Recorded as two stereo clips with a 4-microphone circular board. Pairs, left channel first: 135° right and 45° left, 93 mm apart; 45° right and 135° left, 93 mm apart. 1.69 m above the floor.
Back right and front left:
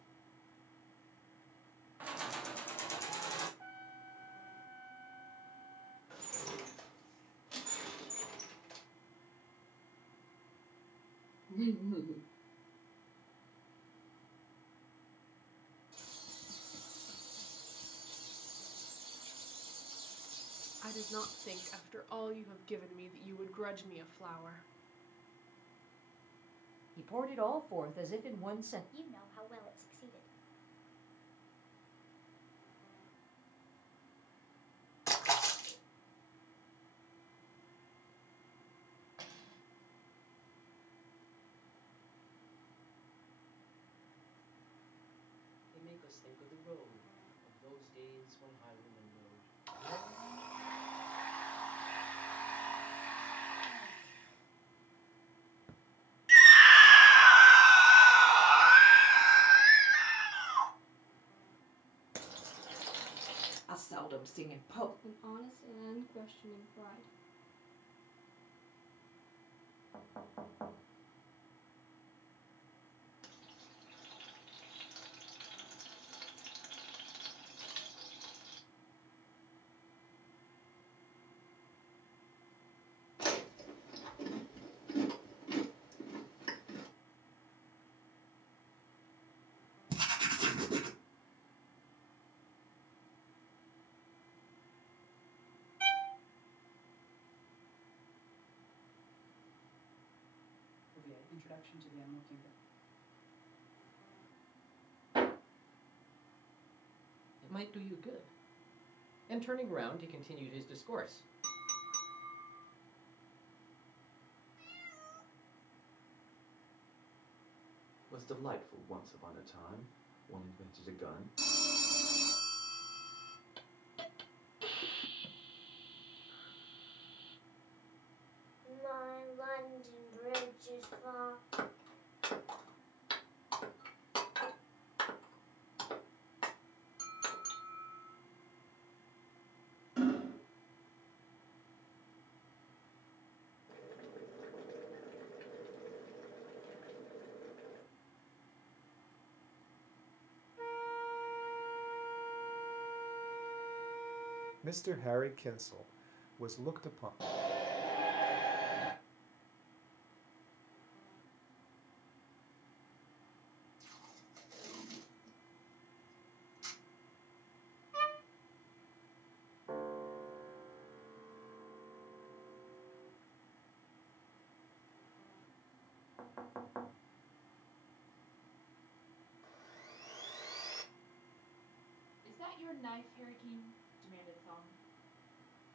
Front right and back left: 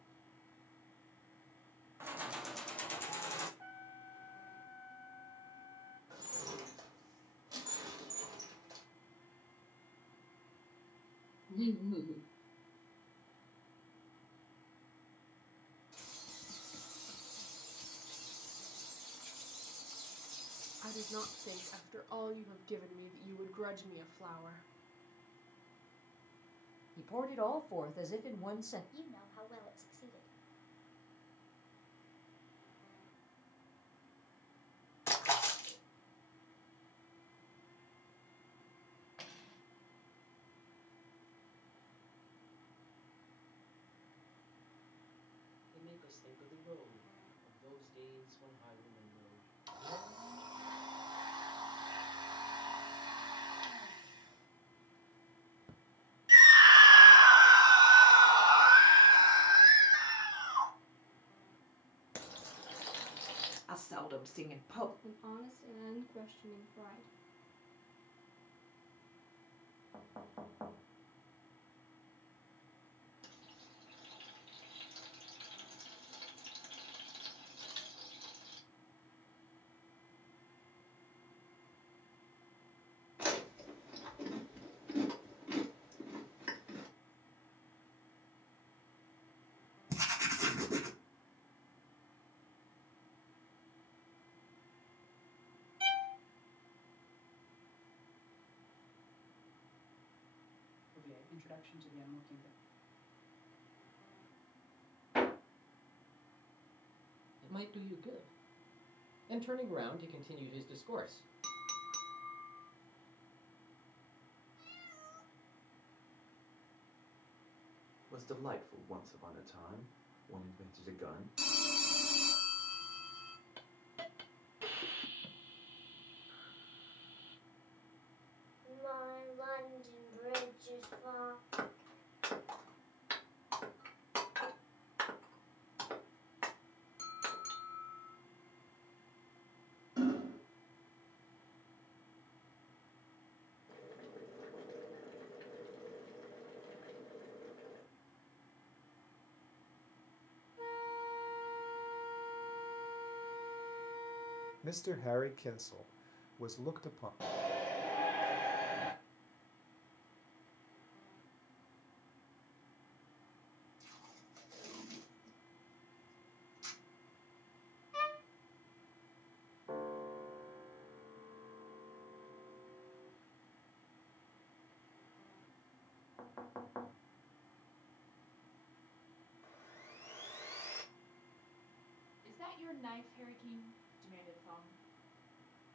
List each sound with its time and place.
2.0 s keys jangling: 105° left, 0.6 m; by 3.5 s 95° right, 1.0 m
3.6 s a trumpet: 85° left, 0.9 m
6.1 s dishes clattering: 145° left, 0.8 m
11.5 s laughter: 75° right, 0.5 m
15.9 s a bird: 40° left, 1.1 m
20.8 s a woman speaking: 150° left, 0.7 m
27.0 s a woman speaking: 10° right, 0.7 m
28.9 s a woman speaking: 70° right, 0.8 m
35.1 s a splash: 95° right, 0.7 m
39.2 s cutlery clinking: 40° left, 0.9 m
45.7 s a woman speaking: 120° left, 1.8 m
49.7 s a blender: 155° left, 0.5 m
56.3 s a scream: 135° left, 0.9 m
62.1 s frying: 5° left, 0.9 m
63.7 s a woman speaking: 130° right, 0.9 m
65.0 s a woman speaking: 170° right, 1.0 m
69.9 s knocking: 165° left, 1.0 m
73.2 s frying: 125° left, 1.5 m
77.6 s a camera shutter: 120° left, 2.5 m
83.2 s chewing: 155° right, 1.8 m
89.9 s writing: 75° left, 0.9 m
95.8 s a violin: 155° left, 0.6 m
100.9 s a man speaking: 145° right, 1.9 m
105.2 s hammering: 45° left, 1.2 m
107.4 s a man speaking: 125° left, 1.0 m
111.4 s a clink: 40° left, 0.9 m
114.6 s a cat meowing: 115° left, 2.0 m
118.1 s a man speaking: 165° right, 1.6 m
121.4 s a phone ringing: 150° right, 0.8 m
123.6 s a hiss: 160° right, 0.7 m
128.7 s singing: 125° left, 2 m
130.3 s chopping: 160° right, 1.3 m
137.0 s a clink: 105° right, 1.5 m
140.0 s hammering: 130° left, 1.2 m
143.7 s boiling: 90° right, 1.2 m
150.6 s a flute: 155° left, 0.7 m
154.6 s a man speaking: 5° right, 0.5 m
157.2 s a shout: 115° right, 0.9 m
163.8 s tape being pulled: 95° left, 1.7 m
167.9 s a violin: 140° right, 1.2 m
169.7 s a piano: 95° left, 0.7 m
176.2 s knocking: 55° right, 0.9 m
179.4 s sawing: 100° right, 0.7 m
182.2 s a woman speaking: 140° right, 1.3 m